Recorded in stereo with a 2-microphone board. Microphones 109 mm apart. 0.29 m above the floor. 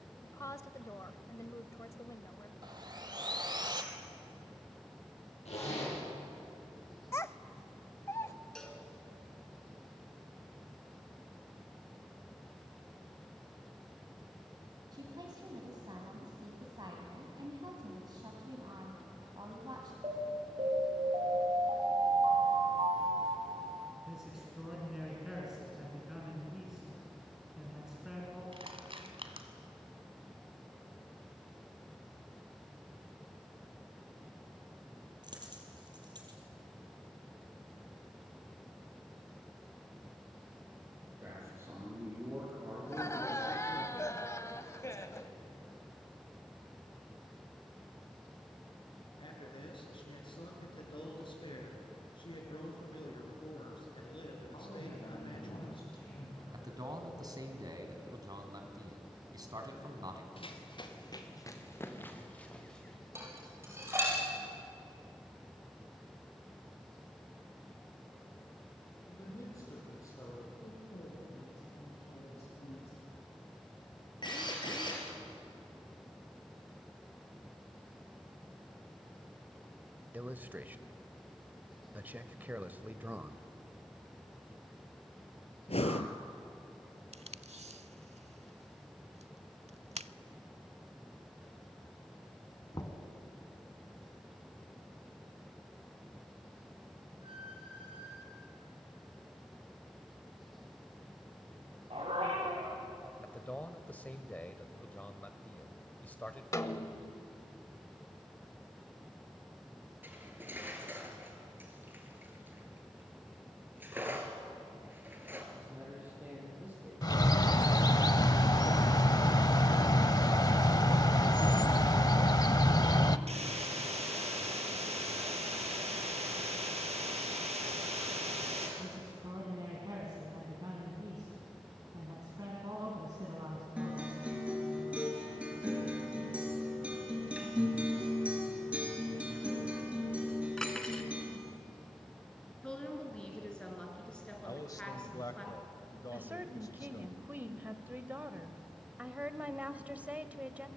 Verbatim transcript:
paused at the door, and then moved towards the window where She placed her little son on the seat beside her and held him with sheltering arm while he watched her. This extraordinary curse had begun in the east and had spread all. That's some New York harbor. After this, she had sunk into dull despair. She had grown familiar with horrors and lived in a state of imagination. At the dawn of the same day, little John left Eden. He started from Nottingham. In the midst of this, however, Illustration. A check carelessly drawn. At the dawn of the same day that little John left the inn, he started from A certain king and queen had three daughters. I heard my master say to a gentleman.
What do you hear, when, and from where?
0.2 s a woman speaking: 30° left (ahead or behind), 1.0 m
2.6 s sawing: 40° right (ahead or behind), 1.7 m
5.5 s a zipper: 80° left, 9 m
7.1 s a child speaking: 25° left (ahead or behind), 0.6 m
8.6 s a cowbell: 5° left (ahead or behind), 3 m
14.9 s a woman speaking: 40° right (ahead or behind), 2.5 m
20.0 s an alarm: 85° right, 5.5 m
24.1 s a man speaking: 5° right (ahead or behind), 4 m
28.5 s crushing: 55° right (ahead or behind), 2 m
35.2 s a dropped coin: 40° right (ahead or behind), 3.5 m
41.2 s a man speaking: 25° right (ahead or behind), 8.5 m
42.8 s laughter: 25° left (ahead or behind), 1.6 m
49.2 s a man speaking: 50° left (ahead or behind), 5.5 m
54.5 s a man speaking: 50° left (ahead or behind), 10 m
56.5 s a man speaking: 40° right (ahead or behind), 3 m
60.4 s running footsteps: 55° left (ahead or behind), 3 m; by 63.0 s 5° left (ahead or behind), 4.5 m
63.1 s dishes clattering: 25° right (ahead or behind), 6.5 m
69.1 s a man speaking: 30° left (ahead or behind), 8 m
70.6 s a woman speaking: 60° left (ahead or behind), 9.5 m
74.2 s a drill: 45° left (ahead or behind), 4.5 m
80.1 s a man speaking: 15° right (ahead or behind), 0.9 m
85.7 s breathing: 70° left (ahead or behind), 1.2 m
87.1 s tape being pulled: 80° right, 0.5 m
92.7 s knocking: 30° left (ahead or behind), 2 m
97.2 s a squeak: 60° right (ahead or behind), 8 m
101.9 s a dog barking: 65° right (ahead or behind), 8 m
103.2 s a man speaking: 15° left (ahead or behind), 1.0 m
106.5 s a snare drum: 30° left (ahead or behind), 1.1 m
110.0 s cutlery clinking: 20° right (ahead or behind), 3 m
115.5 s a man speaking: 15° right (ahead or behind), 8 m
117.0 s a bird: 35° left (ahead or behind), 0.7 m
123.3 s a hiss: 75° right (ahead or behind), 4.5 m
128.8 s a man speaking: 35° right (ahead or behind), 3 m
133.8 s a guitar: 10° right (ahead or behind), 3.5 m
140.6 s cutlery clinking: 5° left (ahead or behind), 1.9 m
142.6 s a woman speaking: 10° left (ahead or behind), 4 m
144.4 s a man speaking: 35° left (ahead or behind), 1.3 m
146.1 s a woman speaking: 20° right (ahead or behind), 1.3 m
149.0 s a woman speaking: 15° right (ahead or behind), 1.0 m